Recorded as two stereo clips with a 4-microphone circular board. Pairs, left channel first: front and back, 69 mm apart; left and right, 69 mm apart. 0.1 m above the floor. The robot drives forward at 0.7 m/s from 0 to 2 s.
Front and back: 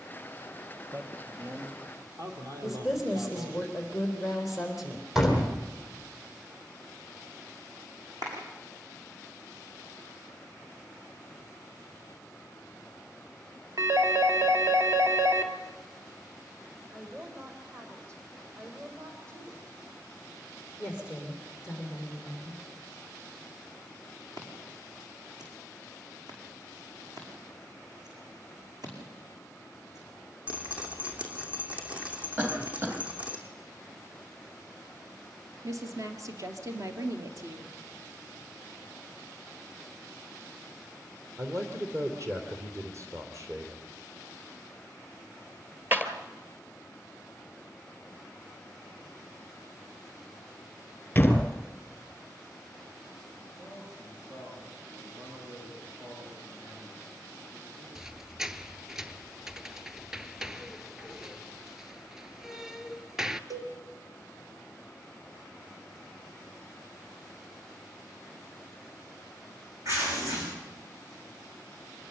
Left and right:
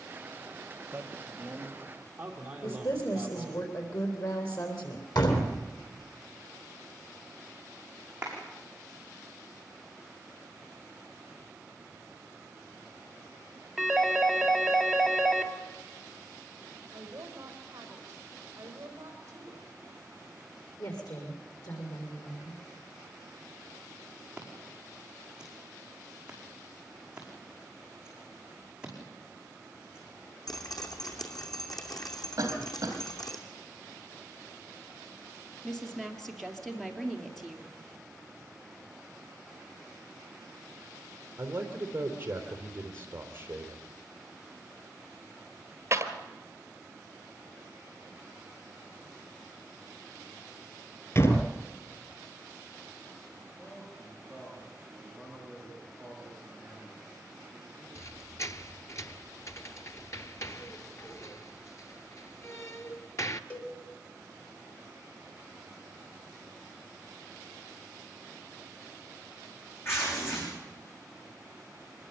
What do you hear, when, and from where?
0.9 s a man speaking: 150° right, 2.5 m; by 3.6 s 160° right, 3 m
2.6 s a woman speaking: 95° left, 4 m
5.2 s a door slam: 100° left, 3.5 m
8.2 s a clap: 165° right, 7 m
13.8 s a phone ringing: straight behind, 1.9 m
16.9 s a woman speaking: 135° right, 5 m
20.8 s a woman speaking: 105° left, 6.5 m
24.4 s scissors: 170° right, 5 m
30.5 s dripping: 110° left, 2.5 m
32.4 s a cough: 125° right, 3 m
35.6 s a woman speaking: 175° left, 2 m
41.4 s a man speaking: 145° right, 3 m
45.9 s a clap: 125° right, 1.5 m
51.1 s a door slam: 60° left, 2 m
53.4 s a man speaking: 170° left, 8 m
58.0 s a squeak: 100° left, 0.8 m
63.5 s a cowbell: 160° left, 2.5 m
69.8 s tearing paper: 140° left, 8 m